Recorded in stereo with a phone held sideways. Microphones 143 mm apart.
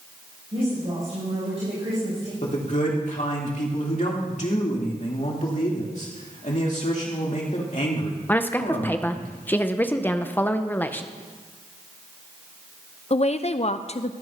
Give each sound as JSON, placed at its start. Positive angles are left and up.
{"t": 0.5, "sound": "a woman speaking", "side_deg": -45, "distance_m": 6.5}
{"t": 2.4, "sound": "a man speaking", "side_deg": 55, "distance_m": 2.5}
{"t": 8.3, "sound": "a woman speaking", "side_deg": 15, "distance_m": 0.6}
{"t": 13.1, "sound": "a woman speaking", "side_deg": 50, "distance_m": 0.5}